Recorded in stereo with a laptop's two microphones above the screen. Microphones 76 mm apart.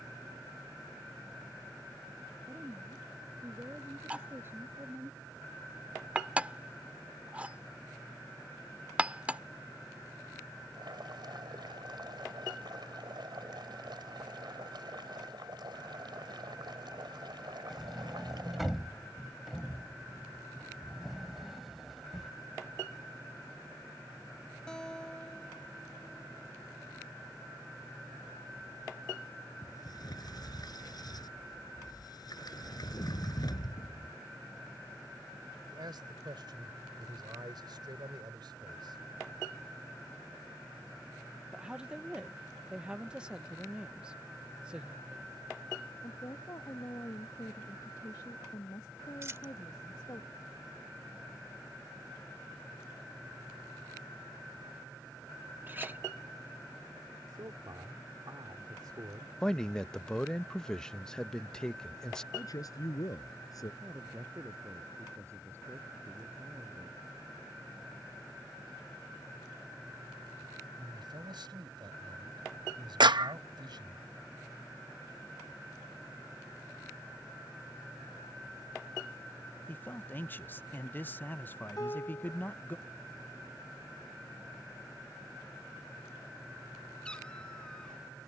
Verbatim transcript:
Asked the question with his eyes straight on the other's face. But how do they live? They haven't a sense of their names, said Henriette. And therefore our lawyer included the implication of a necessary hardness and scope. So far, I had scored. Finding that the boat and provisions had been taken and I trust you will, said not objected at first because it was perfectly required. When we fell asleep that night, it was without vision. He felt anxious and dissatisfied, as if he could not go.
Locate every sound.
2.5 s a woman speaking: 30° right (ahead or behind)
4.1 s cutlery clinking: 20° right (ahead or behind)
10.7 s boiling: 80° right
17.7 s a sliding door: centre (ahead or behind)
24.7 s a guitar: 10° left (ahead or behind)
29.6 s a sliding door: 60° left (ahead or behind)
35.7 s a man speaking: 75° right (ahead or behind)
41.5 s a woman speaking: 15° right (ahead or behind)
46.0 s a woman speaking: 60° left (ahead or behind)
49.2 s a dropped coin: 35° right (ahead or behind)
55.7 s a clink: 25° right (ahead or behind)
57.3 s a man speaking: 75° right (ahead or behind)
59.4 s a man speaking: 10° left (ahead or behind)
62.3 s a man speaking: 55° left (ahead or behind)
63.8 s a man speaking: 40° right (ahead or behind)
70.8 s a man speaking: 75° right (ahead or behind)
73.0 s a clap: 80° right
79.7 s a man speaking: 25° left (ahead or behind)
81.8 s a piano: 55° left (ahead or behind)
87.0 s a cat meowing: 10° left (ahead or behind)